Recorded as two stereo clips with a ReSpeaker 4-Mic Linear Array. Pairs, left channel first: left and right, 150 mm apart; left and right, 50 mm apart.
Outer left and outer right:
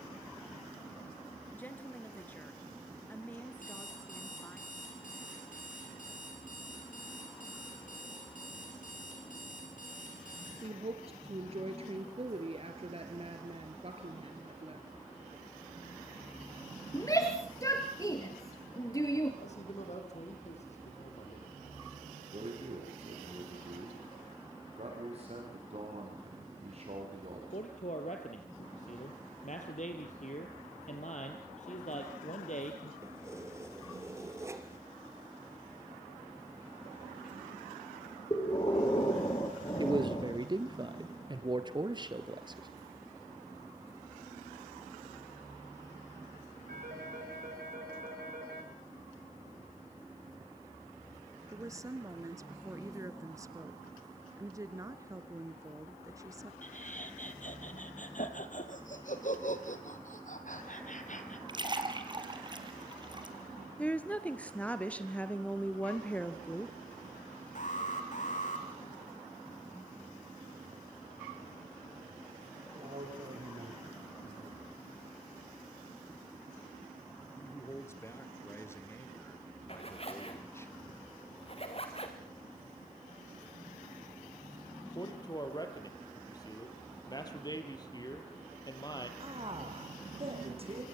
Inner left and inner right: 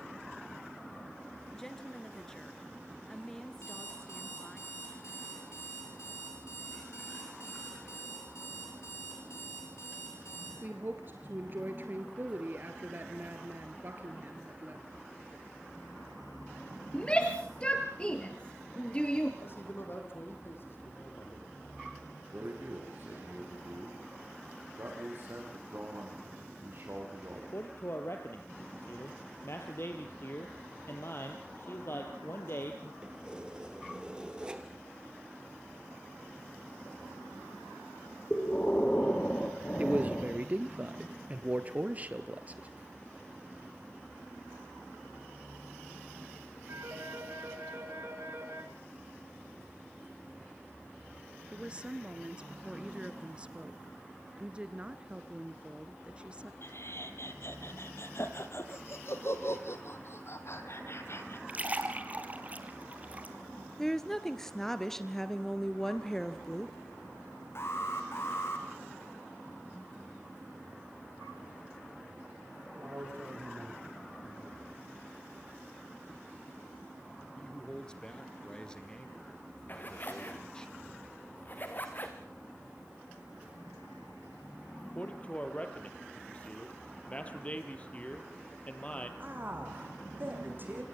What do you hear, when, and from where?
1.5 s a woman speaking: 10° left (ahead or behind), 1.7 m
3.6 s an alarm clock: 65° left (ahead or behind), 9.5 m
10.6 s a woman speaking: 40° right (ahead or behind), 1.8 m
16.9 s a shout: 20° left (ahead or behind), 1.9 m
19.4 s a man speaking: 50° left (ahead or behind), 5.5 m
22.3 s a man speaking: 45° right (ahead or behind), 9 m
27.5 s a man speaking: 55° left (ahead or behind), 2.5 m
33.0 s keys jangling: 20° right (ahead or behind), 1.9 m
38.3 s breathing: 30° left (ahead or behind), 4 m
39.8 s a man speaking: 30° right (ahead or behind), 1.7 m
46.7 s a phone ringing: 75° right (ahead or behind), 7.5 m
51.5 s a woman speaking: 20° right (ahead or behind), 1.4 m
56.6 s laughter: 60° left (ahead or behind), 2.5 m
61.5 s a splash: 30° right (ahead or behind), 2 m
63.8 s a woman speaking: 10° left (ahead or behind), 1.5 m
67.5 s an alarm: 55° left (ahead or behind), 4 m
72.7 s a man speaking: 50° right (ahead or behind), 8.5 m
77.4 s a man speaking: 15° left (ahead or behind), 1.9 m
79.7 s a zipper: 40° left (ahead or behind), 3.5 m
85.0 s a man speaking: 25° left (ahead or behind), 3 m
89.2 s a man speaking: 40° right (ahead or behind), 6 m